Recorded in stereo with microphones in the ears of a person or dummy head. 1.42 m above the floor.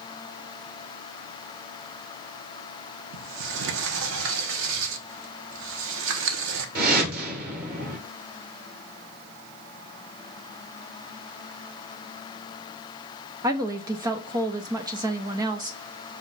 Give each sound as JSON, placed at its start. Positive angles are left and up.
{"t": 3.1, "sound": "a sliding door", "side_deg": -65, "distance_m": 0.8}
{"t": 6.8, "sound": "a whoosh", "side_deg": -55, "distance_m": 1.3}
{"t": 13.4, "sound": "a woman speaking", "side_deg": -20, "distance_m": 0.5}